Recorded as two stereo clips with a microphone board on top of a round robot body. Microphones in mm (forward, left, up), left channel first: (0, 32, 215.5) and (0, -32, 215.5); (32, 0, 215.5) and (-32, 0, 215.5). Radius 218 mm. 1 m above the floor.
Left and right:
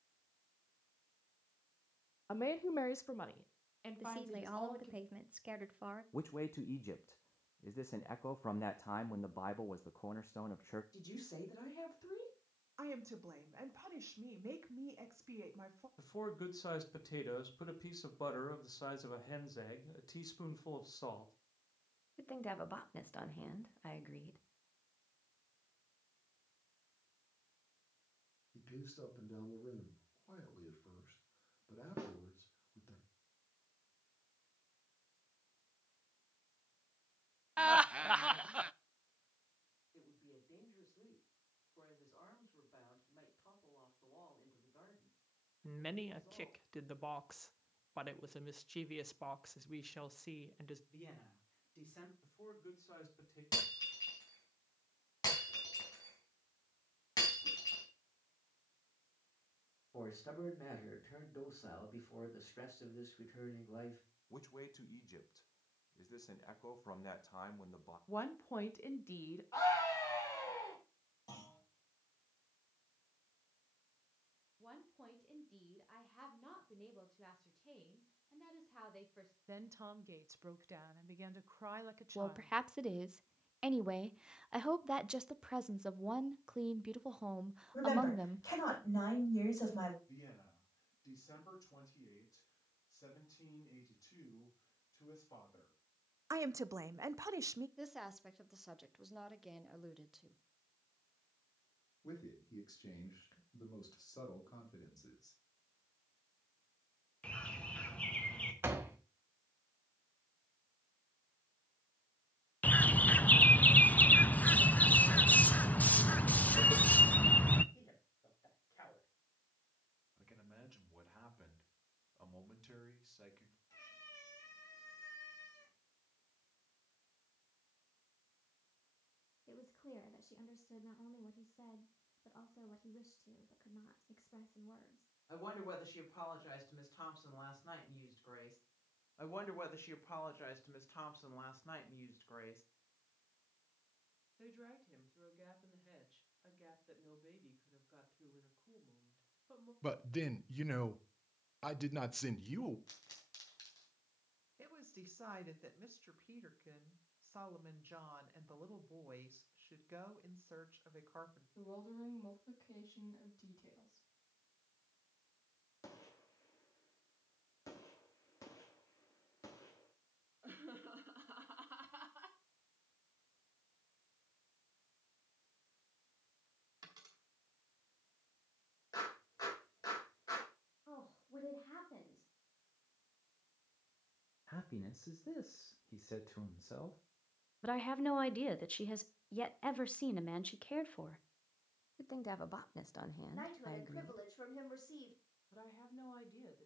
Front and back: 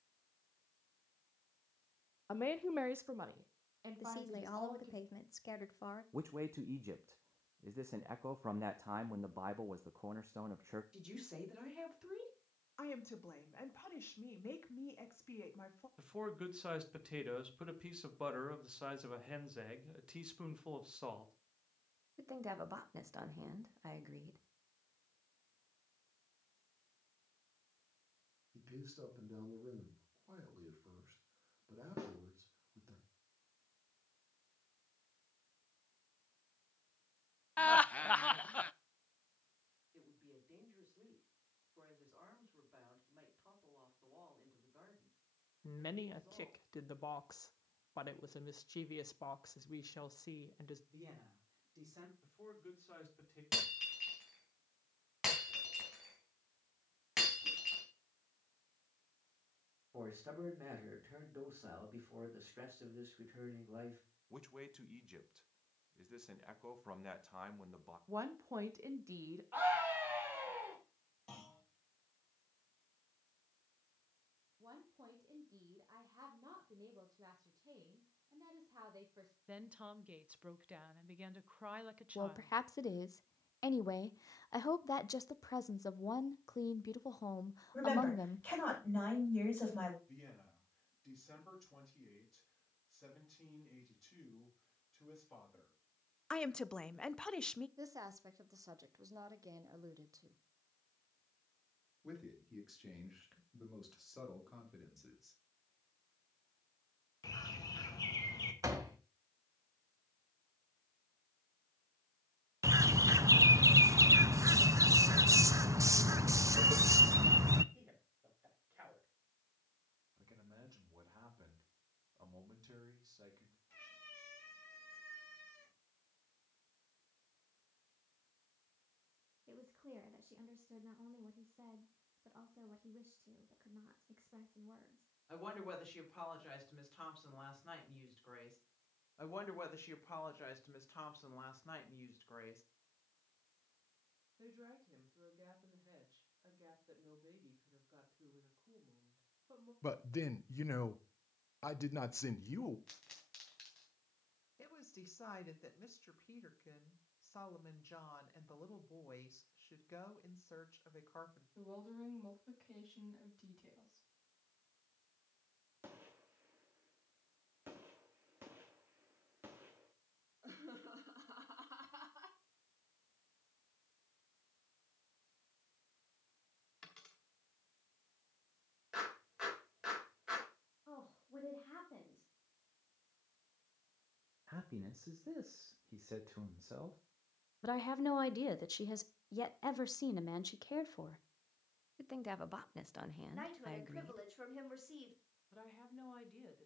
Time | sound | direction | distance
2.3 | a woman speaking | 40° left | 0.6 m
4.0 | a woman speaking | 20° right | 0.9 m
6.1 | a man speaking | 135° left | 0.6 m
10.9 | a woman speaking | 100° left | 3 m
12.8 | a woman speaking | 50° right | 1.5 m
16.0 | a man speaking | 105° left | 1.3 m
22.2 | a woman speaking | 150° left | 1.2 m
28.5 | a man speaking | 140° left | 3.5 m
32.0 | a snare drum | 140° right | 0.8 m
37.6 | laughter | 40° right | 0.6 m
39.9 | a woman speaking | 115° left | 6 m
45.6 | a woman speaking | straight ahead | 0.8 m
50.9 | a man speaking | 160° left | 3.5 m
52.2 | a man speaking | 60° left | 4 m
53.5 | breaking glass | 95° left | 3.5 m
59.9 | a man speaking | 130° left | 4.5 m
64.3 | a man speaking | 100° left | 1.3 m
68.1 | a woman speaking | 140° left | 1.0 m
69.5 | a scream | 125° left | 3.5 m
71.3 | a clunk | 80° left | 5 m
74.6 | a woman speaking | 170° left | 1.8 m
79.5 | a woman speaking | 115° right | 1.0 m
82.2 | a woman speaking | 15° right | 0.7 m
87.7 | a woman speaking | 70° left | 6 m
90.1 | a man speaking | 85° left | 5.5 m
96.3 | a woman speaking | 75° right | 0.7 m
97.8 | a woman speaking | 175° right | 1.1 m
102.0 | a man speaking | 95° left | 3.5 m
107.2 | a bird | 20° left | 1.6 m
108.6 | a door slam | 145° right | 1.2 m
112.6 | a bird | 150° left | 0.5 m
117.7 | a man speaking | 120° left | 6 m
120.2 | a man speaking | 175° right | 2 m
123.7 | a cat meowing | 60° left | 3.5 m
129.5 | a woman speaking | 125° left | 1.3 m
135.3 | a woman speaking | 80° left | 4.5 m
139.2 | a woman speaking | 45° left | 1.8 m
144.4 | a woman speaking | straight behind | 3.5 m
149.8 | a man speaking | 5° left | 1.0 m
152.9 | a pop | 75° left | 3 m
154.6 | a woman speaking | 40° right | 1.8 m
161.6 | a woman speaking | 90° left | 5.5 m
165.8 | a gunshot | 125° left | 1.1 m
170.4 | laughter | 145° right | 1.9 m
176.8 | a dropped coin | 75° right | 1.4 m
178.9 | a clap | 100° left | 5.5 m
180.9 | a woman speaking | 55° left | 2 m
184.5 | a man speaking | 135° left | 0.8 m
187.6 | a woman speaking | 20° left | 0.7 m
192.0 | a woman speaking | 95° left | 0.7 m
193.3 | a woman speaking | 95° left | 2.5 m
195.5 | a woman speaking | 85° left | 2.5 m